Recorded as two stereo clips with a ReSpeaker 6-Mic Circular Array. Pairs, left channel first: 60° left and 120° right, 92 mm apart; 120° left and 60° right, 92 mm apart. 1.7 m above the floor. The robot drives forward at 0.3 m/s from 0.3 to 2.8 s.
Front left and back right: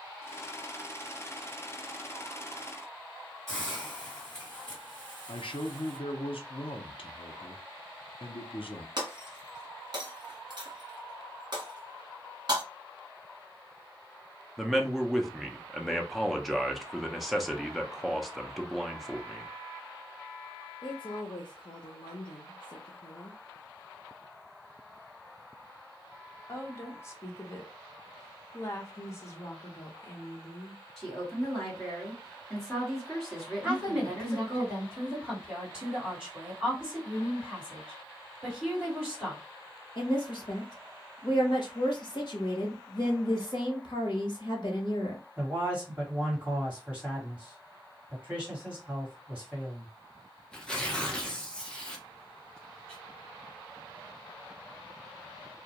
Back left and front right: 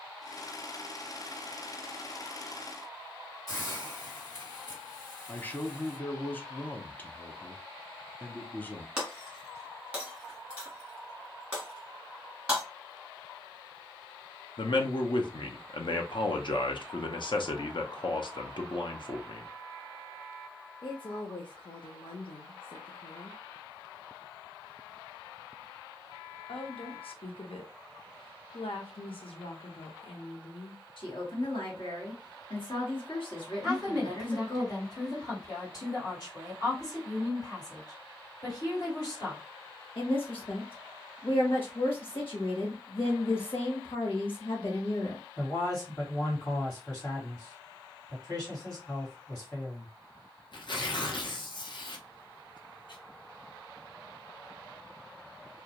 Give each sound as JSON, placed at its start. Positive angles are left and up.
{"t": 3.5, "sound": "a hiss", "azimuth_deg": 135, "distance_m": 2.0}
{"t": 5.3, "sound": "a man speaking", "azimuth_deg": 50, "distance_m": 0.6}
{"t": 9.0, "sound": "breaking glass", "azimuth_deg": -135, "distance_m": 1.2}
{"t": 14.6, "sound": "a man speaking", "azimuth_deg": 150, "distance_m": 0.5}
{"t": 20.8, "sound": "a woman speaking", "azimuth_deg": 90, "distance_m": 0.5}
{"t": 26.5, "sound": "a woman speaking", "azimuth_deg": 120, "distance_m": 0.8}
{"t": 31.0, "sound": "a woman speaking", "azimuth_deg": 145, "distance_m": 1.5}
{"t": 33.6, "sound": "a woman speaking", "azimuth_deg": 160, "distance_m": 1.7}
{"t": 40.0, "sound": "a woman speaking", "azimuth_deg": 100, "distance_m": 1.0}
{"t": 45.4, "sound": "a man speaking", "azimuth_deg": 165, "distance_m": 1.8}
{"t": 50.5, "sound": "tearing paper", "azimuth_deg": 140, "distance_m": 0.7}